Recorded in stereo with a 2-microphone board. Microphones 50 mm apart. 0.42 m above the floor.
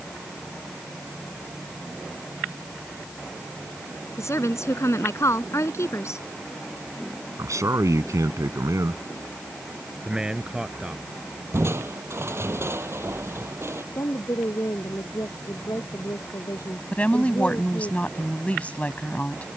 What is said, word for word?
The servants who come at my call are the keepers. I'm sorry you can't take them in. The man caught Doc. Then the bitter wind and the drift would break the blissful vision. But Emily Wharton was not in the least like her aunt.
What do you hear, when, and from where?
4.2 s a woman speaking: 65° left (ahead or behind)
7.4 s a man speaking: 75° right (ahead or behind)
10.1 s a man speaking: 15° right (ahead or behind)
11.5 s crushing: 55° right (ahead or behind)
13.9 s a woman speaking: 85° left
16.9 s a woman speaking: 25° left (ahead or behind)